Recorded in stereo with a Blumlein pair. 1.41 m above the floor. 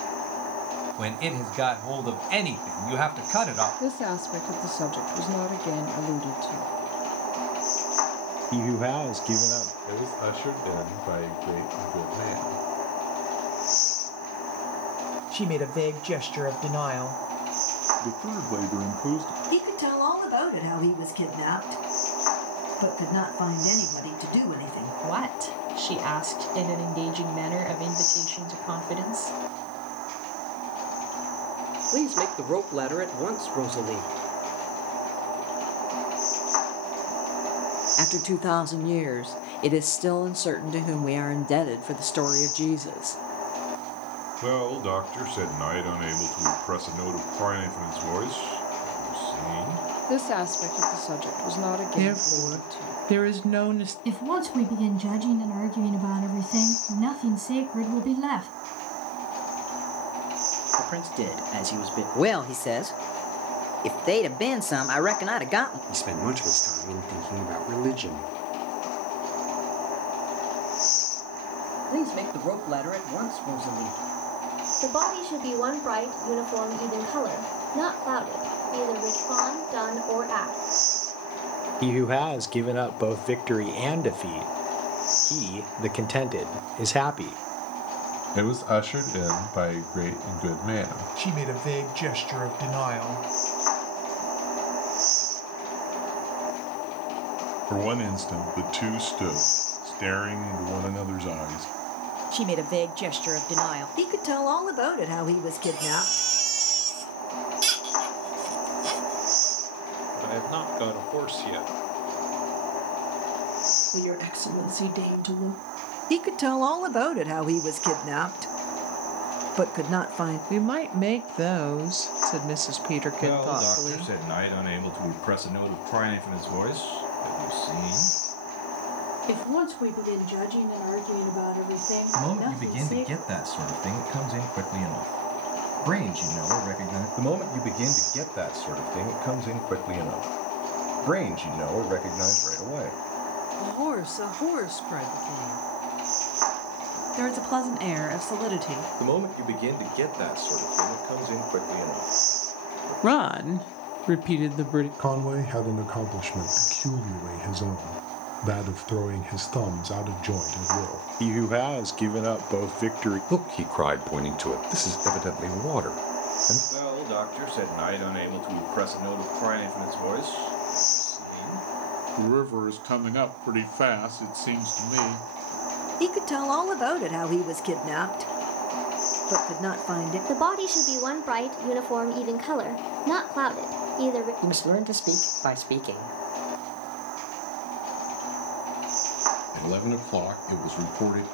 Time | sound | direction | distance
1.0 | a man speaking | 30° right | 1.3 m
3.8 | a woman speaking | 45° left | 0.5 m
8.5 | a man speaking | 10° right | 0.5 m
9.9 | a man speaking | 55° left | 0.8 m
15.3 | a man speaking | 15° left | 0.8 m
18.0 | a man speaking | 25° right | 0.6 m
19.5 | a woman speaking | 70° left | 1.2 m
25.0 | a woman speaking | 35° right | 1.1 m
31.9 | a woman speaking | 30° right | 1.0 m
38.0 | a woman speaking | 45° left | 0.6 m
44.4 | a man speaking | 40° right | 1.1 m
50.1 | a woman speaking | 40° left | 0.6 m
52.0 | a woman speaking | 50° right | 0.6 m
54.0 | a woman speaking | 25° right | 1.3 m
60.8 | a man speaking | 50° right | 0.8 m
62.1 | a man speaking | 20° left | 0.6 m
65.9 | a man speaking | 35° right | 0.9 m
71.9 | a woman speaking | 45° right | 1.1 m
74.8 | a woman speaking | 35° right | 1.1 m
81.8 | a man speaking | straight ahead | 0.7 m
88.3 | a man speaking | 30° left | 0.8 m
91.2 | a man speaking | 30° right | 1.2 m
97.7 | a man speaking | 10° right | 1.0 m
102.3 | a man speaking | 35° right | 0.6 m
104.0 | a woman speaking | 50° left | 0.8 m
105.6 | a baby crying | 30° right | 1.2 m
110.2 | a man speaking | 50° right | 0.9 m
113.9 | a woman speaking | 70° right | 1.0 m
116.1 | a woman speaking | 25° right | 0.5 m
120.5 | a woman speaking | 35° right | 0.5 m
123.2 | a man speaking | 60° left | 1.0 m
129.3 | a woman speaking | 65° left | 0.8 m
132.2 | a man speaking | 25° right | 1.4 m
137.2 | a man speaking | 10° right | 1.0 m
143.6 | a woman speaking | 50° left | 0.7 m
147.2 | a woman speaking | 10° right | 1.1 m
149.0 | a man speaking | 65° right | 0.8 m
153.0 | a woman speaking | 35° left | 0.6 m
155.0 | a man speaking | 15° right | 1.2 m
161.2 | a man speaking | 10° right | 0.6 m
163.3 | a man speaking | straight ahead | 0.8 m
166.7 | a man speaking | 60° right | 1.0 m
172.2 | a man speaking | 65° right | 0.7 m
176.0 | a woman speaking | 5° left | 0.7 m
180.3 | a woman speaking | 20° right | 0.9 m
184.4 | a man speaking | 65° right | 0.7 m
189.5 | a man speaking | 55° left | 1.0 m